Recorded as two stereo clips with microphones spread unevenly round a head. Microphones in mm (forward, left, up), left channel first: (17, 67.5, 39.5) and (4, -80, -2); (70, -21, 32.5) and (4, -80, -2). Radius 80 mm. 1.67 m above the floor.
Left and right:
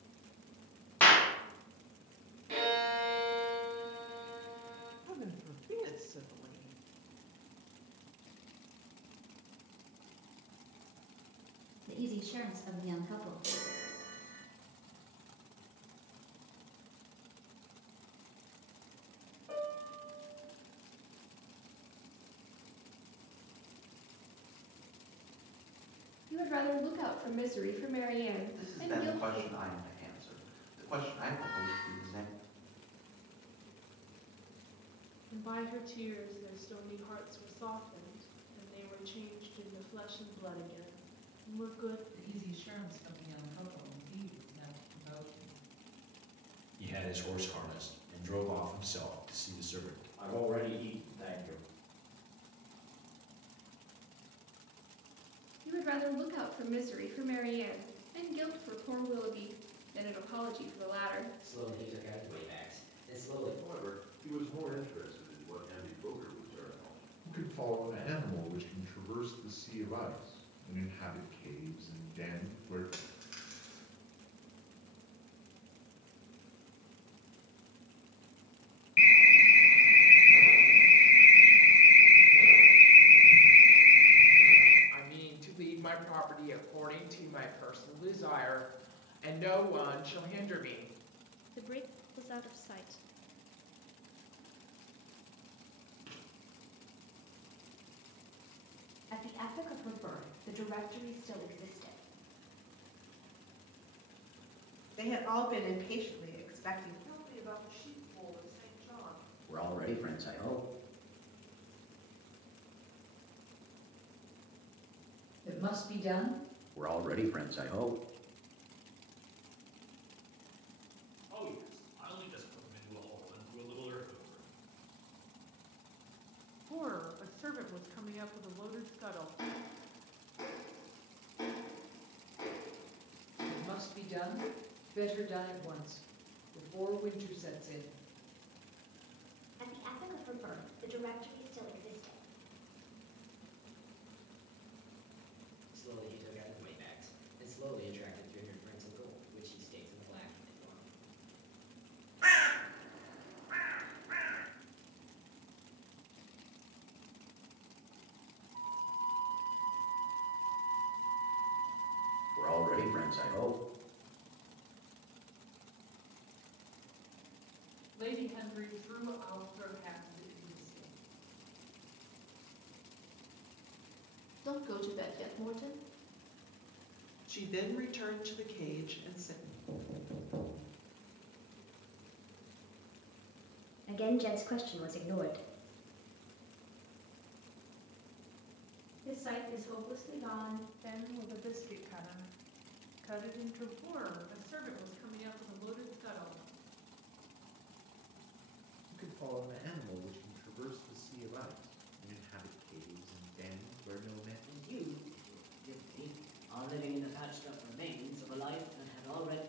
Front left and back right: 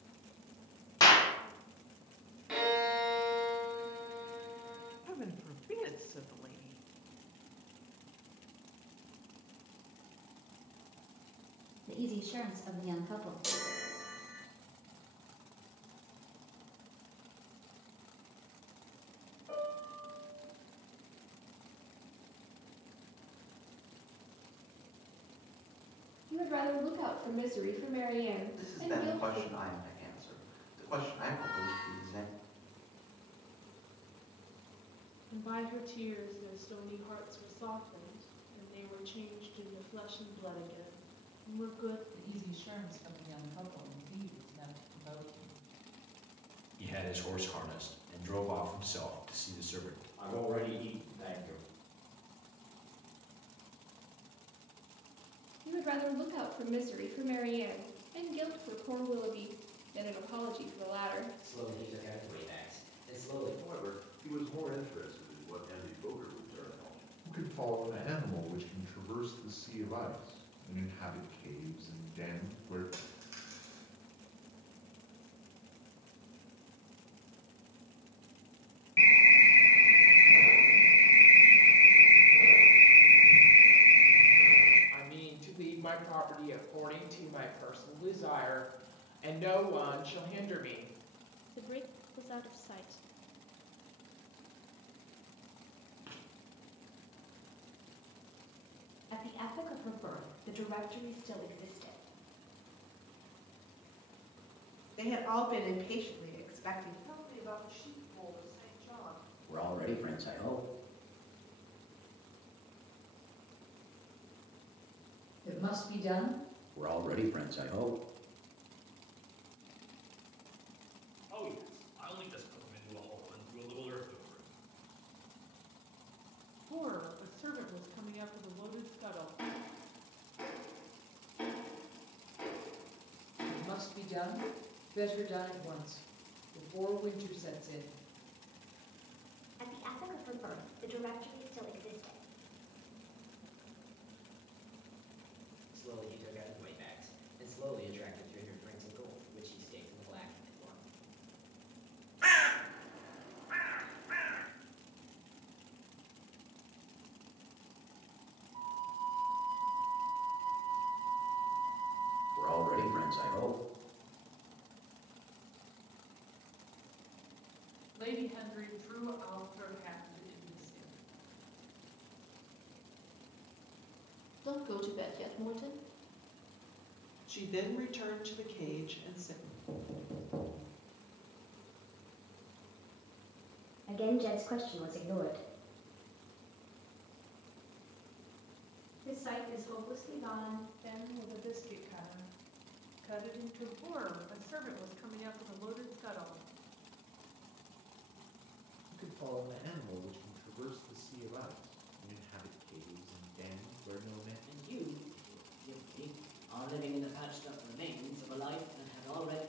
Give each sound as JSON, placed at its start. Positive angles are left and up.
{"t": 1.0, "sound": "a clap", "azimuth_deg": 10, "distance_m": 1.2}
{"t": 2.5, "sound": "a violin", "azimuth_deg": -40, "distance_m": 2.5}
{"t": 5.1, "sound": "a woman speaking", "azimuth_deg": -30, "distance_m": 0.8}
{"t": 11.9, "sound": "a woman speaking", "azimuth_deg": -65, "distance_m": 1.3}
{"t": 13.4, "sound": "a chime", "azimuth_deg": -50, "distance_m": 0.7}
{"t": 19.5, "sound": "a piano", "azimuth_deg": -10, "distance_m": 3.5}
{"t": 26.3, "sound": "a woman speaking", "azimuth_deg": 145, "distance_m": 1.3}
{"t": 28.5, "sound": "a man speaking", "azimuth_deg": -15, "distance_m": 3.5}
{"t": 31.2, "sound": "a squeak", "azimuth_deg": 25, "distance_m": 2.5}
{"t": 35.3, "sound": "a woman speaking", "azimuth_deg": 25, "distance_m": 1.3}
{"t": 42.1, "sound": "a woman speaking", "azimuth_deg": -90, "distance_m": 1.8}
{"t": 46.8, "sound": "a man speaking", "azimuth_deg": -30, "distance_m": 2.0}
{"t": 50.2, "sound": "a man speaking", "azimuth_deg": 10, "distance_m": 3.0}
{"t": 55.6, "sound": "a woman speaking", "azimuth_deg": -120, "distance_m": 1.0}
{"t": 61.4, "sound": "a man speaking", "azimuth_deg": -20, "distance_m": 3.0}
{"t": 63.6, "sound": "a man speaking", "azimuth_deg": -10, "distance_m": 2.5}
{"t": 67.2, "sound": "a man speaking", "azimuth_deg": 30, "distance_m": 2.5}
{"t": 72.9, "sound": "a dropped coin", "azimuth_deg": 140, "distance_m": 0.9}
{"t": 79.0, "sound": "an alarm", "azimuth_deg": 80, "distance_m": 0.7}
{"t": 84.9, "sound": "a woman speaking", "azimuth_deg": 60, "distance_m": 1.1}
{"t": 91.6, "sound": "a woman speaking", "azimuth_deg": 45, "distance_m": 0.5}
{"t": 96.1, "sound": "writing", "azimuth_deg": -60, "distance_m": 1.4}
{"t": 99.1, "sound": "a woman speaking", "azimuth_deg": 20, "distance_m": 1.5}
{"t": 105.0, "sound": "a woman speaking", "azimuth_deg": 20, "distance_m": 2.5}
{"t": 107.0, "sound": "a woman speaking", "azimuth_deg": 0, "distance_m": 2.5}
{"t": 109.5, "sound": "a man speaking", "azimuth_deg": 20, "distance_m": 1.8}
{"t": 115.5, "sound": "a woman speaking", "azimuth_deg": -5, "distance_m": 3.5}
{"t": 116.8, "sound": "a man speaking", "azimuth_deg": 180, "distance_m": 0.6}
{"t": 121.3, "sound": "a man speaking", "azimuth_deg": -30, "distance_m": 2.5}
{"t": 126.7, "sound": "a woman speaking", "azimuth_deg": 175, "distance_m": 0.7}
{"t": 129.4, "sound": "ticking", "azimuth_deg": 70, "distance_m": 0.6}
{"t": 133.5, "sound": "a woman speaking", "azimuth_deg": 0, "distance_m": 2.0}
{"t": 139.6, "sound": "a woman speaking", "azimuth_deg": -30, "distance_m": 2.5}
{"t": 145.7, "sound": "a man speaking", "azimuth_deg": -55, "distance_m": 1.9}
{"t": 152.2, "sound": "a bird", "azimuth_deg": -20, "distance_m": 1.6}
{"t": 158.5, "sound": "a flute", "azimuth_deg": -100, "distance_m": 1.1}
{"t": 162.4, "sound": "a man speaking", "azimuth_deg": 5, "distance_m": 2.5}
{"t": 168.0, "sound": "a woman speaking", "azimuth_deg": -15, "distance_m": 3.0}
{"t": 174.4, "sound": "a woman speaking", "azimuth_deg": 25, "distance_m": 1.3}
{"t": 177.3, "sound": "a woman speaking", "azimuth_deg": 55, "distance_m": 1.1}
{"t": 179.4, "sound": "knocking", "azimuth_deg": -20, "distance_m": 2.5}
{"t": 183.9, "sound": "a woman speaking", "azimuth_deg": 120, "distance_m": 0.8}
{"t": 189.1, "sound": "a woman speaking", "azimuth_deg": -10, "distance_m": 3.5}
{"t": 190.8, "sound": "a woman speaking", "azimuth_deg": -170, "distance_m": 1.0}
{"t": 193.8, "sound": "a woman speaking", "azimuth_deg": -75, "distance_m": 1.4}
{"t": 198.9, "sound": "a man speaking", "azimuth_deg": -140, "distance_m": 1.1}
{"t": 204.5, "sound": "a man speaking", "azimuth_deg": 15, "distance_m": 2.5}